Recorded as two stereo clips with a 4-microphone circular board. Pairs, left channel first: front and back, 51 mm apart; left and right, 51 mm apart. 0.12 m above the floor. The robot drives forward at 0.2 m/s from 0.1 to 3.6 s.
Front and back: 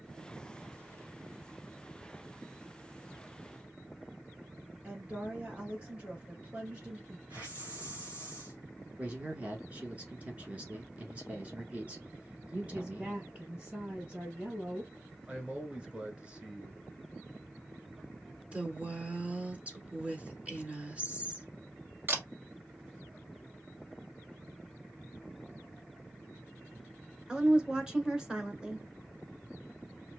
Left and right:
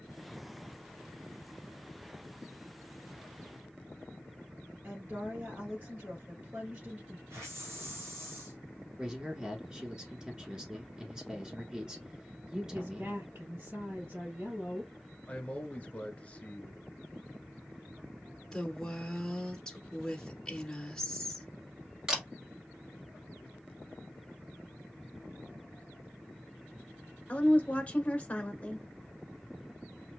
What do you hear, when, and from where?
4.8 s a woman speaking: 120° right, 2.5 m
7.3 s a hiss: 115° right, 1.7 m
9.0 s a man speaking: 145° right, 1.2 m
12.7 s a woman speaking: 105° right, 3 m
15.3 s a man speaking: 125° left, 1.3 m
18.5 s a woman speaking: 160° left, 1.2 m
22.1 s a camera shutter: 155° right, 1.3 m
27.3 s a woman speaking: 120° left, 1.1 m